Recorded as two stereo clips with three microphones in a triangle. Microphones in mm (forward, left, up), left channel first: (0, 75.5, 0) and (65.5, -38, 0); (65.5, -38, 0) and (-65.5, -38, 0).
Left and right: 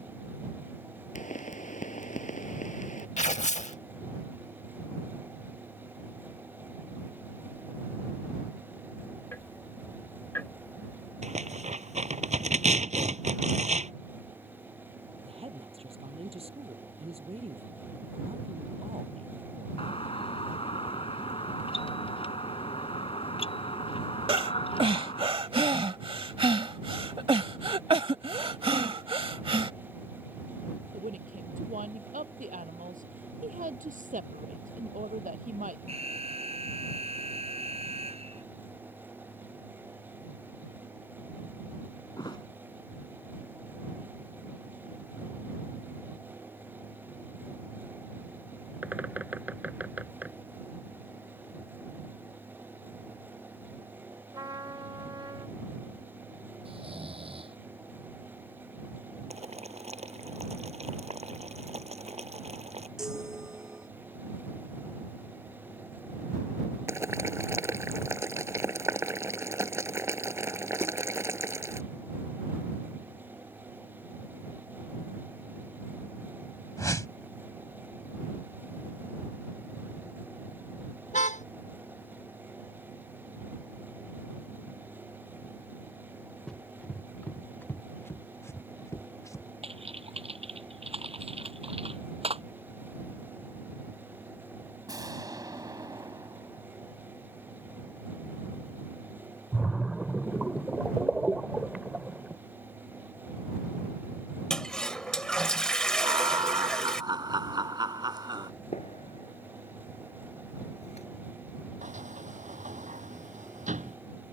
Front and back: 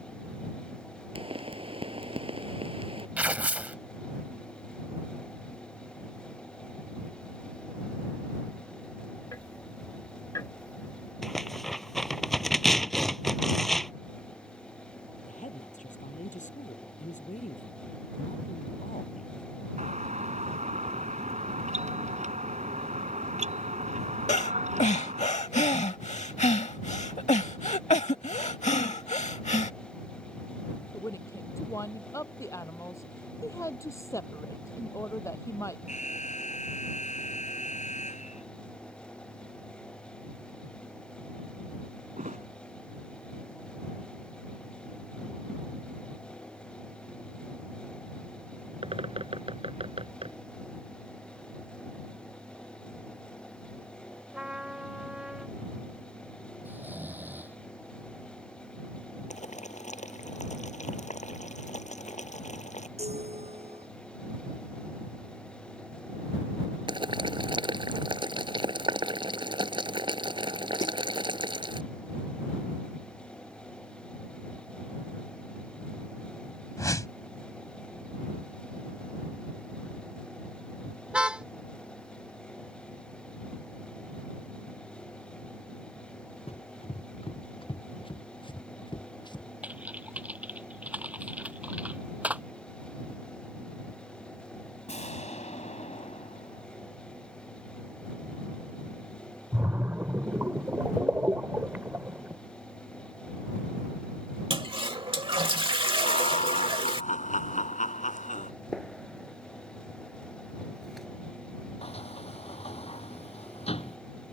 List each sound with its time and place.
1.1 s a pop: 135° left
3.2 s tearing paper: 105° left
9.3 s ticking: 55° left
11.2 s tearing paper: 90° right
15.2 s a woman speaking: 20° right
19.8 s a doorbell: 160° left
24.3 s breathing: 15° right
30.9 s a woman speaking: 65° right
35.9 s an alarm: 20° right
42.2 s a thud: 175° left
48.8 s a bird: 135° right
54.3 s a trumpet: 100° right
56.6 s snoring: 105° right
59.3 s boiling: 25° right
63.0 s a chime: 145° right
66.9 s boiling: 130° right
70.8 s a snare drum: 15° left
76.8 s a whoosh: 60° left
81.1 s a car horn: 95° left
86.5 s running footsteps: 35° left; by 89.5 s 55° left
89.6 s typing on a keyboard: 100° right
94.9 s an explosion: 5° right
99.5 s a splash: 135° right
104.5 s a toilet flushing: 155° right
106.0 s laughter: 5° right
108.7 s a gunshot: 90° left
111.8 s a sliding door: 40° right